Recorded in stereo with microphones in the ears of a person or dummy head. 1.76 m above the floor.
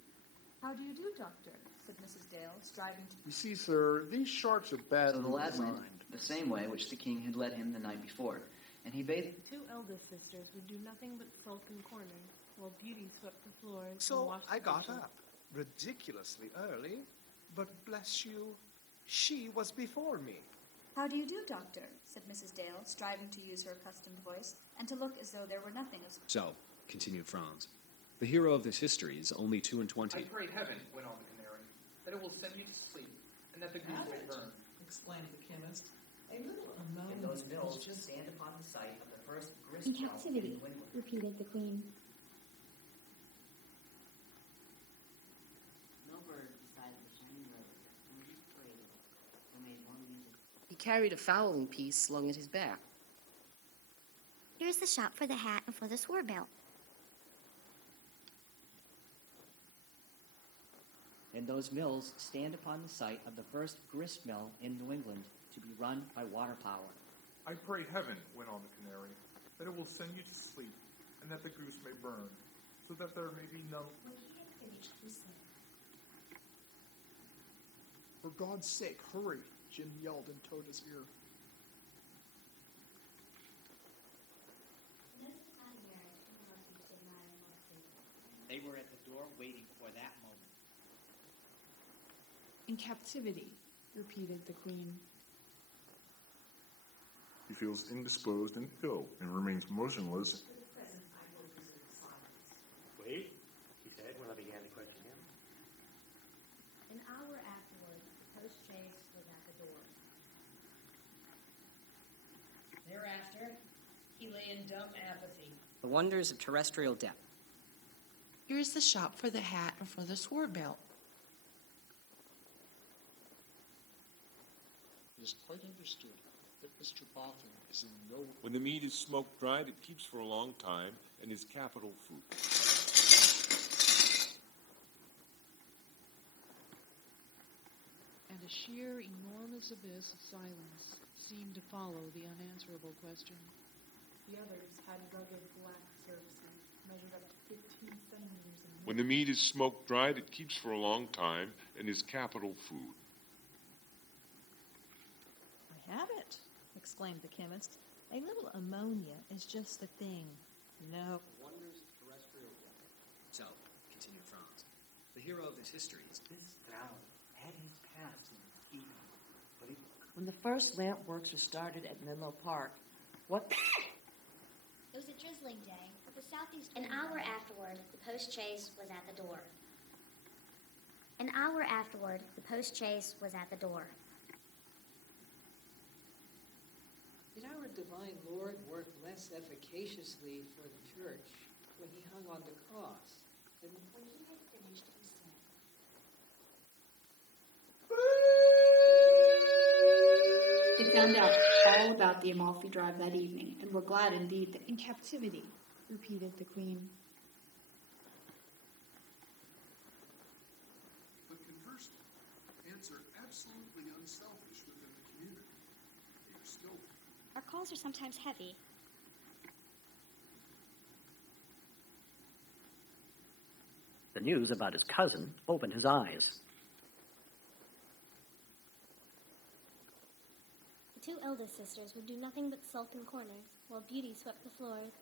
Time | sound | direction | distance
0.6 | a woman speaking | 20° left (ahead or behind) | 3 m
3.2 | a man speaking | 45° left (ahead or behind) | 1.1 m
5.1 | a man speaking | 5° left (ahead or behind) | 4 m
9.4 | a woman speaking | 10° left (ahead or behind) | 2.0 m
14.0 | a man speaking | 70° left (ahead or behind) | 1.1 m
21.0 | a woman speaking | 20° left (ahead or behind) | 2.5 m
26.3 | a man speaking | 80° left | 0.6 m
30.1 | a man speaking | 10° right (ahead or behind) | 7 m
33.6 | a woman speaking | 80° left | 9 m
37.1 | a man speaking | 65° left (ahead or behind) | 7.5 m
39.9 | a woman speaking | 60° right (ahead or behind) | 2 m
46.0 | a man speaking | 50° left (ahead or behind) | 5.5 m
50.7 | a woman speaking | 55° right (ahead or behind) | 0.9 m
54.6 | a woman speaking | 55° right (ahead or behind) | 0.6 m
61.3 | a man speaking | 55° right (ahead or behind) | 1.1 m
67.5 | a man speaking | 15° left (ahead or behind) | 2.5 m
74.0 | a woman speaking | 70° left (ahead or behind) | 9.5 m
78.2 | a woman speaking | 50° left (ahead or behind) | 1.1 m
85.1 | a woman speaking | 80° left | 7.5 m
88.5 | a man speaking | 45° left (ahead or behind) | 4 m
92.7 | a woman speaking | 70° left (ahead or behind) | 1.9 m
97.5 | a man speaking | 20° left (ahead or behind) | 1.6 m
100.5 | a woman speaking | 75° left (ahead or behind) | 9.5 m
103.0 | a man speaking | 15° left (ahead or behind) | 4 m
106.9 | a woman speaking | 70° left (ahead or behind) | 2.5 m
112.8 | a woman speaking | 40° left (ahead or behind) | 8 m
115.8 | a man speaking | 80° right | 0.7 m
118.5 | a woman speaking | 60° left (ahead or behind) | 1.2 m
125.2 | a man speaking | 35° left (ahead or behind) | 2.5 m
128.4 | a man speaking | 35° right (ahead or behind) | 1.0 m
132.3 | dishes clattering | 70° left (ahead or behind) | 2.5 m
138.3 | a woman speaking | 5° left (ahead or behind) | 1.6 m
144.3 | a woman speaking | 70° right (ahead or behind) | 2.5 m
148.9 | a man speaking | 5° left (ahead or behind) | 1.0 m
155.7 | a woman speaking | 80° left | 0.7 m
161.3 | a man speaking | 25° right (ahead or behind) | 4.5 m
163.3 | a man speaking | 85° left | 2.5 m
166.3 | a man speaking | 15° left (ahead or behind) | 5.5 m
170.2 | a woman speaking | 10° left (ahead or behind) | 2 m
173.5 | a drill | 40° right (ahead or behind) | 3.5 m
174.9 | a woman speaking | 30° left (ahead or behind) | 3 m
176.8 | a woman speaking | 5° right (ahead or behind) | 5.5 m
181.2 | a woman speaking | 60° left (ahead or behind) | 1.1 m
187.3 | a man speaking | centre (ahead or behind) | 4.5 m
193.9 | a woman speaking | 25° right (ahead or behind) | 6 m
197.9 | a scream | 20° left (ahead or behind) | 7.5 m
200.8 | a woman speaking | 35° right (ahead or behind) | 3.5 m
204.7 | a woman speaking | 50° right (ahead or behind) | 2 m
211.3 | a man speaking | 70° left (ahead or behind) | 3.5 m
217.3 | a woman speaking | 40° right (ahead or behind) | 1.2 m
224.2 | a man speaking | 15° left (ahead or behind) | 0.9 m
231.0 | a woman speaking | 30° right (ahead or behind) | 1.3 m